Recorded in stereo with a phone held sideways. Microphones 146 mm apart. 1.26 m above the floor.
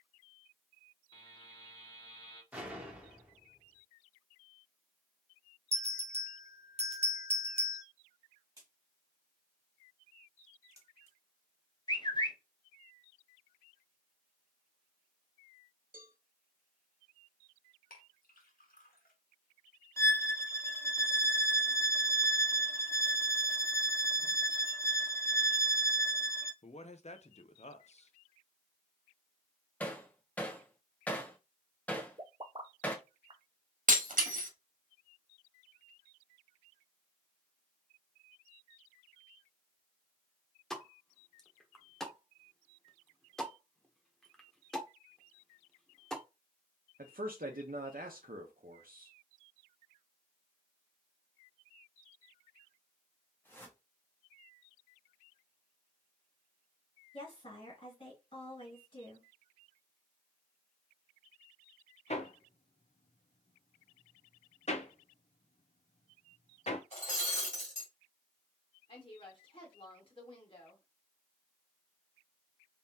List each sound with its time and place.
1.1 s a buzzer: 30° left (ahead or behind), 1.6 m
2.5 s an explosion: 10° right (ahead or behind), 1.1 m
5.7 s a bell: 45° right (ahead or behind), 1.0 m
8.6 s a crack: 20° right (ahead or behind), 1.6 m
11.9 s a bird: 30° left (ahead or behind), 0.5 m
15.9 s a cowbell: 70° right (ahead or behind), 0.9 m
17.9 s a clink: 75° left (ahead or behind), 1.2 m
20.0 s a violin: 20° left (ahead or behind), 0.5 m
26.6 s a man speaking: 50° left (ahead or behind), 0.5 m
29.8 s hammering: 10° left (ahead or behind), 0.7 m
32.0 s a pop: 40° right (ahead or behind), 0.6 m
33.9 s breaking glass: 60° right (ahead or behind), 1.2 m
40.7 s a pop: 5° left (ahead or behind), 1.0 m
47.0 s a man speaking: 75° right (ahead or behind), 0.7 m
53.5 s a whoosh: 15° left (ahead or behind), 1.2 m
57.1 s a woman speaking: 45° left (ahead or behind), 2 m
62.1 s hammering: 50° left (ahead or behind), 0.6 m
66.9 s breaking glass: 55° left (ahead or behind), 1.6 m
68.9 s a woman speaking: 35° left (ahead or behind), 1.7 m